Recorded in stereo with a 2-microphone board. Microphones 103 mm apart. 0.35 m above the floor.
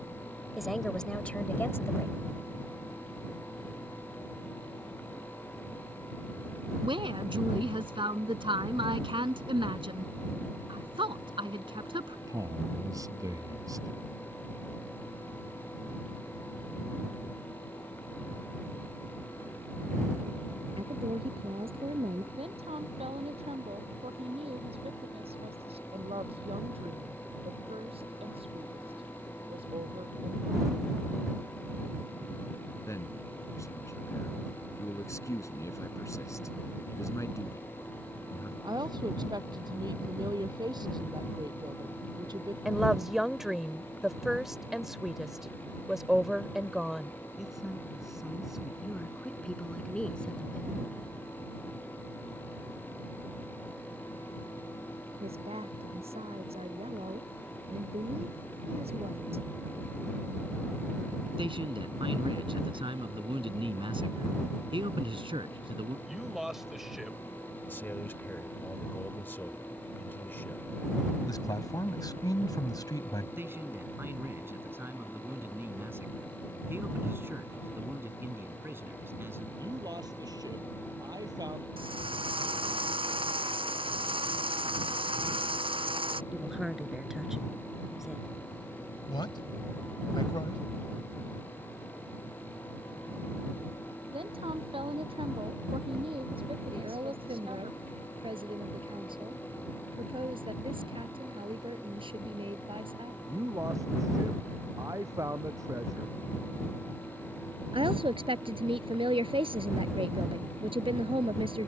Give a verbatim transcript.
His anger was now turned against the ring. Where Julie has found the time, I can't imagine. I thought I had kept her... Paul was dazed. At the door, he paused for a moment. Then Tom fell in a tremble, for he knew his wickedness was destroyed. And love's young dream, the first and sweetest, was over and gone. Then, said Javert, you will excuse me if I persist. It is my duty. I also expected to meet familiar faces in that great building, which had been... And love's young dream, the first and sweetest, was over and gone. It's not so sweet. You are quick people like me, said the man. His back and sides are yellow, and beneath he is white. Stationed at Pine Ridge at the time of the Wounded Knee Massacre, he opened his church to the... You lost the ship. The sailors carried all the gold and silver into the ship. This platform is screened from the street by... Stationed at Pine Ridge at the time of the Wounded Knee Massacre, he opened his church to the wounded Indian prisoners as an... You lost the ship. I found... You will hardly bear touching, said. What? I cried. Then Tom fell in a tremble, for he knew his wickedness. The Earl of Pembroke, president of the council, proposed that this Captain Halyburton should be made vice admiral. You lost the ship. I found the treasure. I also expected to meet familiar faces in that great building, which had been the home of Mister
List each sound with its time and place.
0.6 s a woman speaking: centre (ahead or behind); by 2.1 s 30° left (ahead or behind)
6.8 s a woman speaking: 55° right (ahead or behind)
12.3 s a man speaking: 35° right (ahead or behind)
20.8 s a woman speaking: 70° right (ahead or behind)
22.3 s a woman speaking: 80° right
25.9 s a woman speaking: 75° right (ahead or behind)
32.9 s a man speaking: 30° left (ahead or behind)
38.6 s a woman speaking: 45° right (ahead or behind)
42.6 s a woman speaking: 5° right (ahead or behind)
47.4 s a woman speaking: 5° right (ahead or behind)
48.8 s a woman speaking: 10° left (ahead or behind)
55.2 s a woman speaking: 85° right
61.4 s a man speaking: 60° right (ahead or behind)
66.1 s a man speaking: 5° right (ahead or behind)
67.7 s a man speaking: 20° left (ahead or behind)
71.2 s a man speaking: 40° left (ahead or behind)
73.4 s a man speaking: 25° right (ahead or behind)
79.6 s a man speaking: 45° right (ahead or behind)
81.8 s a drill: 60° right (ahead or behind)
86.3 s a woman speaking: 5° right (ahead or behind)
89.1 s a man speaking: 50° left (ahead or behind)
94.1 s a woman speaking: 65° right (ahead or behind)
96.7 s a woman speaking: 60° right (ahead or behind)
103.3 s a man speaking: 30° right (ahead or behind)
107.7 s a woman speaking: 60° right (ahead or behind)